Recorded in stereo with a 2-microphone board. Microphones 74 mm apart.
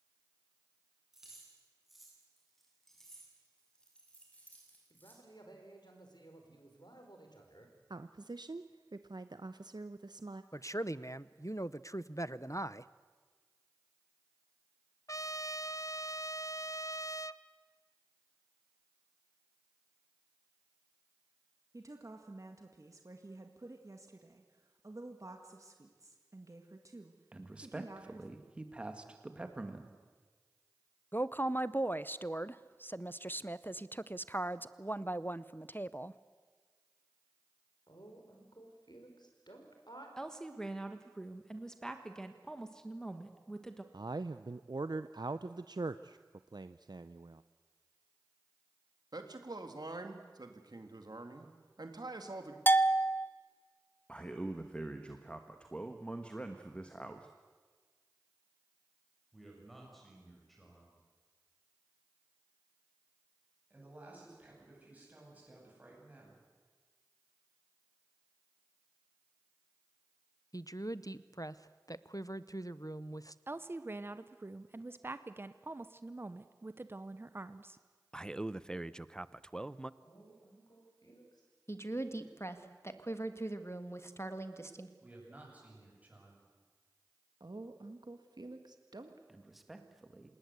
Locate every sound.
1.1 s keys jangling: 5° right (ahead or behind), 8.5 m; by 5.2 s 30° left (ahead or behind), 5 m
4.9 s a man speaking: 85° left, 4.5 m
7.9 s a woman speaking: 75° right (ahead or behind), 0.7 m
10.5 s a man speaking: 45° left (ahead or behind), 0.6 m
15.1 s a trumpet: 50° left (ahead or behind), 0.6 m
21.7 s a woman speaking: 45° right (ahead or behind), 1.9 m
27.3 s a man speaking: 15° right (ahead or behind), 2 m
31.1 s a woman speaking: 25° left (ahead or behind), 0.7 m
37.9 s a woman speaking: 85° left, 5 m
40.2 s a woman speaking: 10° left (ahead or behind), 1.4 m
43.9 s a man speaking: 75° right (ahead or behind), 0.6 m
49.1 s a man speaking: 70° right (ahead or behind), 2 m
52.7 s a bell: 30° left (ahead or behind), 0.7 m
54.1 s a man speaking: 15° left (ahead or behind), 1.3 m
59.3 s a man speaking: 5° left (ahead or behind), 5 m
63.7 s a woman speaking: 20° right (ahead or behind), 9.5 m
70.5 s a woman speaking: 55° left (ahead or behind), 0.7 m
73.5 s a woman speaking: 30° right (ahead or behind), 0.8 m
78.1 s a man speaking: 10° left (ahead or behind), 0.6 m
80.0 s a woman speaking: 70° left (ahead or behind), 8.5 m
81.7 s a woman speaking: 35° left (ahead or behind), 1.6 m
85.0 s a man speaking: 20° right (ahead or behind), 8.5 m
87.4 s a woman speaking: 75° right (ahead or behind), 1.6 m
89.3 s a man speaking: centre (ahead or behind), 2 m